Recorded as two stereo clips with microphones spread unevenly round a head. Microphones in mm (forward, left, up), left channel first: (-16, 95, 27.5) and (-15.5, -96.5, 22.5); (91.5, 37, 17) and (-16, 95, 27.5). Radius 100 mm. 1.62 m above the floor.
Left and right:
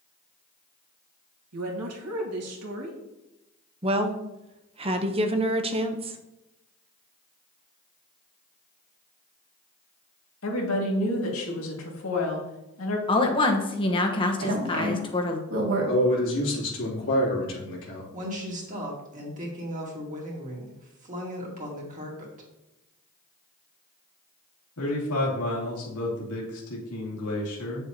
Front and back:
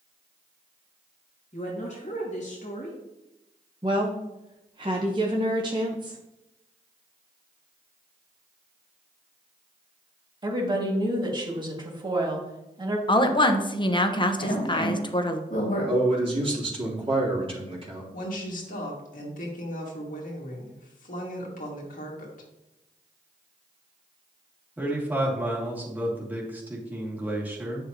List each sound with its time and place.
1.5 s a woman speaking: 85° right, 2 m
3.8 s a woman speaking: 150° right, 0.9 m
10.4 s a woman speaking: 100° left, 2.5 m
13.1 s a woman speaking: 25° left, 1.1 m
14.4 s a woman speaking: 70° right, 2.5 m
15.9 s a man speaking: 110° left, 3.5 m
18.1 s a woman speaking: 35° right, 2 m
24.8 s a man speaking: 75° left, 2.5 m